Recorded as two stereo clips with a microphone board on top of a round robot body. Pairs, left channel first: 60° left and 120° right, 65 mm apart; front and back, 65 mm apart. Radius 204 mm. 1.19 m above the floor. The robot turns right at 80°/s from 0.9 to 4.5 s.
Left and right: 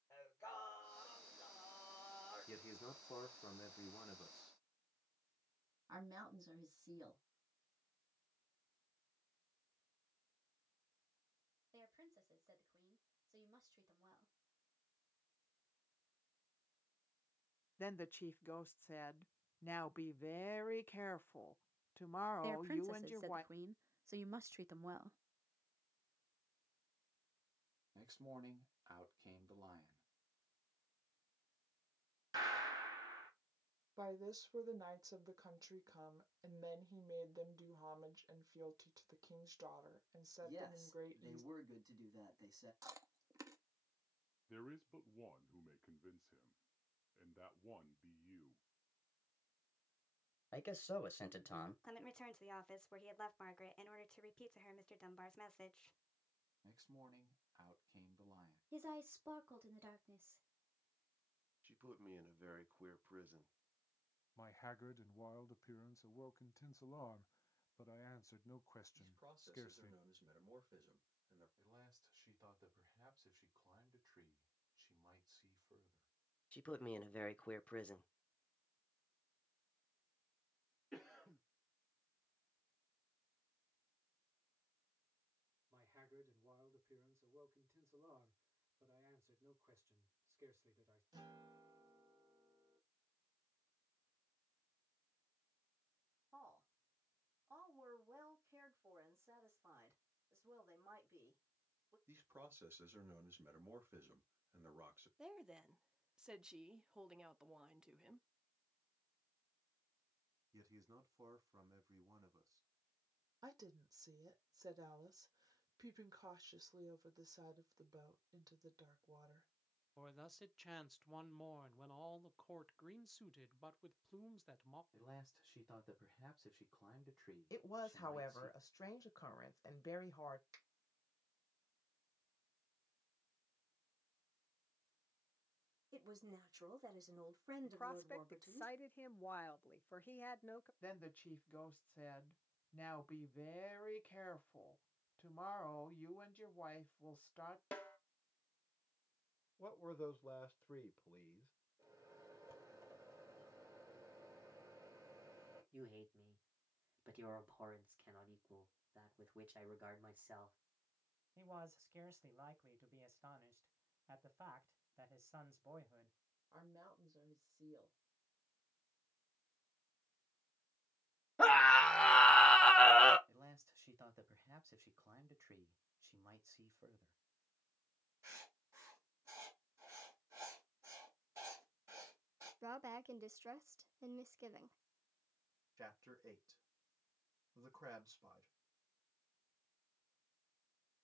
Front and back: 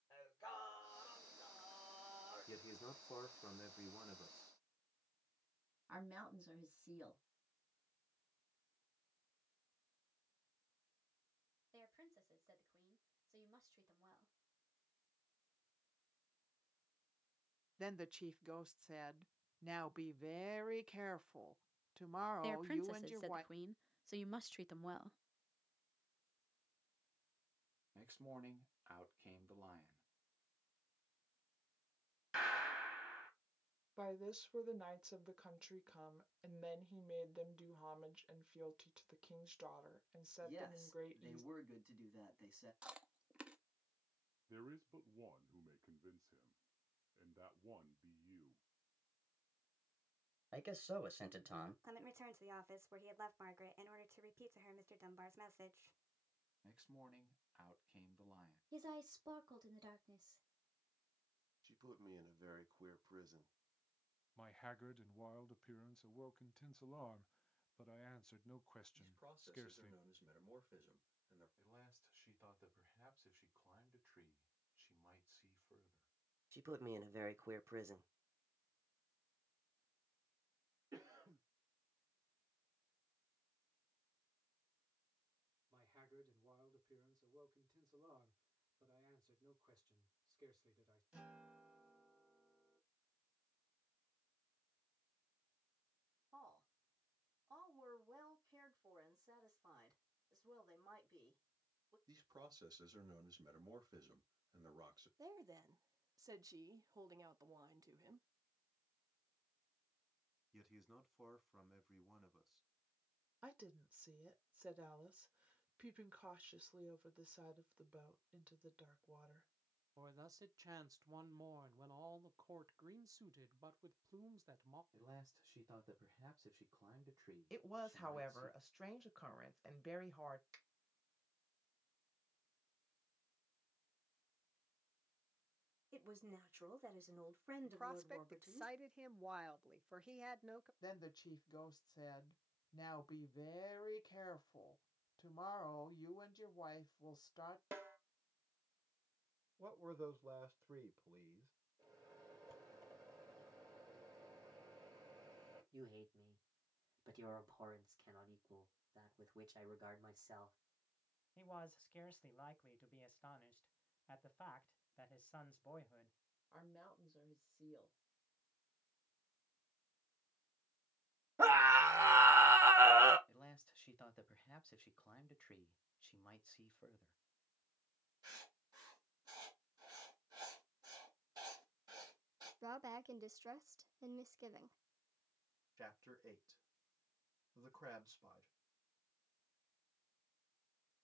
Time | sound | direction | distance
0.1 | singing | straight ahead | 1.0 m
2.5 | a man speaking | 5° right | 1.3 m
5.9 | a woman speaking | 115° right | 2.5 m
11.7 | a woman speaking | 145° right | 2.5 m
17.8 | a woman speaking | 105° left | 0.5 m
22.4 | a woman speaking | 90° right | 0.5 m
27.9 | a man speaking | 120° right | 1.3 m
32.3 | a gunshot | 105° right | 1.6 m
34.0 | a woman speaking | 105° right | 1.2 m
40.4 | a man speaking | 115° right | 2 m
42.8 | chewing | 110° right | 0.8 m
44.5 | a man speaking | 155° left | 0.7 m
50.5 | a man speaking | 120° left | 0.9 m
51.8 | a woman speaking | 135° left | 1.0 m
56.6 | a man speaking | 105° right | 1.7 m
58.7 | a woman speaking | 175° right | 1.9 m
61.6 | a man speaking | 175° left | 1.0 m
64.4 | a man speaking | 80° left | 0.7 m
69.0 | a man speaking | 125° right | 1.8 m
71.6 | a man speaking | 125° right | 2 m
76.5 | a man speaking | 130° left | 0.6 m
80.9 | a cough | 150° left | 1.0 m
85.7 | a man speaking | 170° right | 2.5 m
91.1 | a guitar | 110° right | 1.8 m
96.3 | a woman speaking | 170° right | 2.5 m
102.1 | a man speaking | 175° right | 1.7 m
105.2 | a woman speaking | 160° left | 0.9 m
110.5 | a man speaking | 95° right | 1.4 m
113.4 | a woman speaking | 110° right | 1.4 m
120.0 | a man speaking | 150° left | 0.6 m
124.9 | a man speaking | 150° left | 0.9 m
127.5 | a woman speaking | 95° left | 0.5 m
130.5 | a finger snap | 150° right | 1.6 m
135.9 | a woman speaking | 125° right | 1.6 m
137.7 | a woman speaking | 110° left | 0.6 m
140.8 | a woman speaking | 10° right | 0.6 m
147.7 | a snare drum | 125° left | 0.9 m
149.6 | a man speaking | 125° left | 0.8 m
151.8 | a microwave | 160° right | 2.5 m
155.7 | a man speaking | 175° left | 1.8 m
161.4 | a man speaking | 70° right | 0.9 m
166.5 | a woman speaking | 90° right | 1.0 m
171.4 | a scream | 135° left | 1.1 m
173.3 | a man speaking | 75° right | 0.9 m
178.2 | writing | 165° right | 2 m
182.6 | a woman speaking | 155° right | 0.6 m
185.8 | a man speaking | 150° right | 1.8 m